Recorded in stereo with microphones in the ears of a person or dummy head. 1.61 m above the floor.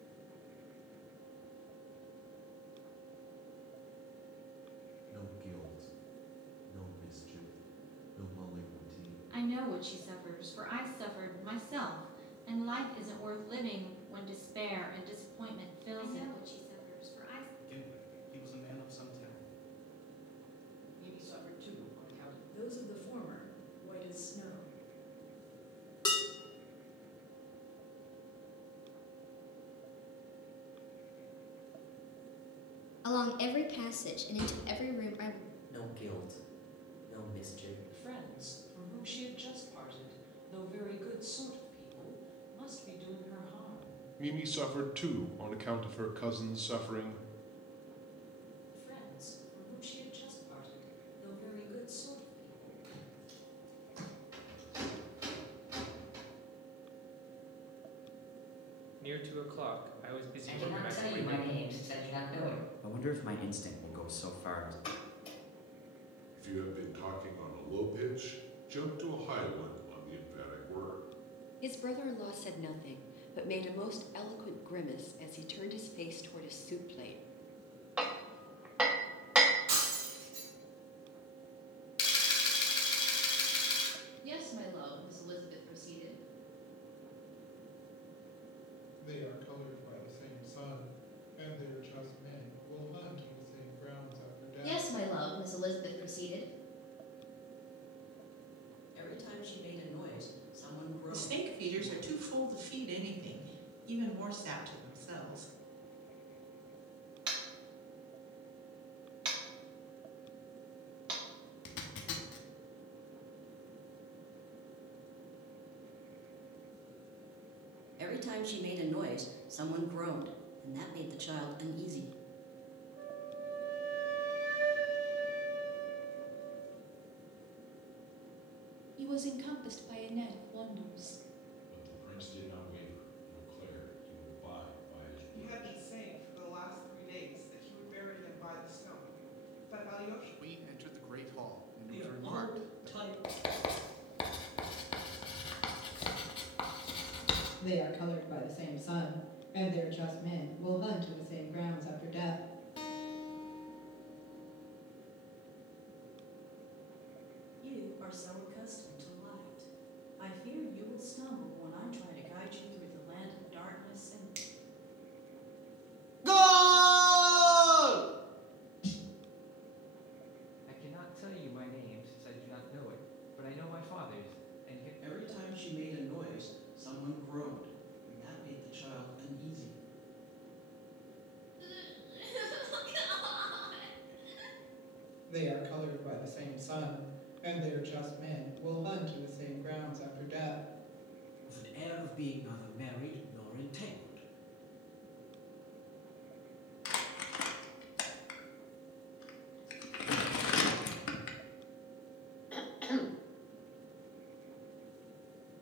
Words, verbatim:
No guilt, no mischief, no malignity. I know what she suffers, for I suffered myself, and life isn't worth living when despair and disappointment fills it. I know what she suffers, for I... Again, he was a man of some talent. Maybe suffered too, on account of... Those of the former, white as snow. Along every passage and into every room I... No guilt, no mischief. Friends from whom she had just parted, though very good sort of people, must be doing her harm. Mimi suffered too, on account of her cousin's suffering. Friends from whom she had just parted, though very good sort of people. Near two o'clock, I was busy. I did not tell you my name since I do not know it. I wonder if my instinct will go so far as... If you have been talking on a low pitch, jump to a high one on the emphatic word. His brother-in-law said nothing, but made a most eloquent grimace as he turned his face toward his soup plate. Yes, my love, Miss Elizabeth proceeded. They are colored by the same sun, and they are just men who will hunt on the same grounds after death. Yes, my love, Miss Elizabeth proceeded. Every time she made a noise, someone groaned. The snake feeders are too full to feed anything, even more sap to themselves. Every time she made a noise, someone groaned, and that made the child uneasy. He was encompassed by a net of wonders. But the prince did not waver, nor declared he would abide by his word. He had been saying for the last three days that he would bury him by the stone. But Alyosha... We entered the great hall, and it was remarked... Tight. They are colored by the same sun, and they're just men who will hunt to the same grounds after death. You are so accustomed to light. I fear you will stumble when I try to guide you through the land of darkness and... Goal! I cannot tell you my name since I do not know it, but I know my father's, and yet every time she made a noise, someone groaned, and that made the child uneasy. They are colored by the same sun, and they are just men who will hunt to the same grounds after death. With an air of being neither married nor entangled.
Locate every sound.
5.1 s a man speaking: 5° right (ahead or behind), 1.0 m
9.3 s a woman speaking: 20° right (ahead or behind), 0.7 m
16.0 s a woman speaking: 45° left (ahead or behind), 1.4 m
17.6 s a man speaking: 45° left (ahead or behind), 0.9 m
21.0 s a man speaking: 70° right (ahead or behind), 1.7 m
22.5 s a woman speaking: 40° left (ahead or behind), 1.3 m
26.1 s dishes clattering: 15° left (ahead or behind), 0.6 m
33.0 s a woman speaking: 90° left, 0.7 m
34.4 s a thud: 45° right (ahead or behind), 2.5 m
35.7 s a man speaking: 40° left (ahead or behind), 1.2 m
37.9 s a woman speaking: 10° right (ahead or behind), 2 m
44.2 s a man speaking: 5° right (ahead or behind), 0.6 m
48.7 s a woman speaking: 55° left (ahead or behind), 2 m
52.8 s footsteps: 45° right (ahead or behind), 2.5 m; by 54.1 s 55° right (ahead or behind), 3.5 m
54.3 s a rattle: 20° right (ahead or behind), 2 m
59.0 s a man speaking: 40° right (ahead or behind), 0.8 m
60.5 s a man speaking: 50° left (ahead or behind), 3 m
62.8 s a man speaking: 45° left (ahead or behind), 0.8 m
64.8 s a pop: 35° left (ahead or behind), 2.5 m
66.4 s a man speaking: 65° right (ahead or behind), 1.5 m
71.6 s a woman speaking: 45° left (ahead or behind), 0.6 m
78.0 s hammering: 5° right (ahead or behind), 0.7 m
79.7 s breaking glass: 45° right (ahead or behind), 2.5 m
82.0 s a camera shutter: 30° left (ahead or behind), 1.5 m
84.2 s a woman speaking: 75° right (ahead or behind), 0.9 m
89.0 s a woman speaking: 60° left (ahead or behind), 2 m
94.6 s a woman speaking: 40° left (ahead or behind), 1.2 m
99.0 s a woman speaking: 80° left, 2.5 m
101.1 s a woman speaking: 80° right, 1.9 m
107.3 s tapping: 20° right (ahead or behind), 0.8 m
111.7 s a zipper: 65° left (ahead or behind), 0.8 m
118.0 s a woman speaking: 50° right (ahead or behind), 1.0 m
123.0 s a flute: 50° right (ahead or behind), 2.5 m
129.0 s a woman speaking: 45° right (ahead or behind), 1.0 m
131.7 s a man speaking: 50° left (ahead or behind), 3 m
135.3 s a woman speaking: 40° left (ahead or behind), 2.5 m
140.4 s a man speaking: 85° right, 0.7 m
141.9 s a man speaking: 80° right, 2.5 m
143.2 s writing: 30° left (ahead or behind), 0.6 m
147.6 s a woman speaking: 60° left (ahead or behind), 1.3 m
152.8 s a guitar: 25° left (ahead or behind), 0.6 m
157.6 s a woman speaking: 30° right (ahead or behind), 1.5 m
164.3 s a finger snap: 35° right (ahead or behind), 0.9 m
166.2 s a shout: 15° right (ahead or behind), 0.8 m
168.8 s a snare drum: 70° left (ahead or behind), 1.2 m
170.7 s a man speaking: 20° left (ahead or behind), 0.5 m
175.0 s a woman speaking: 20° right (ahead or behind), 1.2 m
181.6 s crying: 30° right (ahead or behind), 1.8 m
185.3 s a woman speaking: 50° right (ahead or behind), 2 m
191.5 s a man speaking: 40° left (ahead or behind), 0.7 m
196.8 s crumpling: 60° left (ahead or behind), 0.8 m
202.5 s a cough: 5° left (ahead or behind), 0.7 m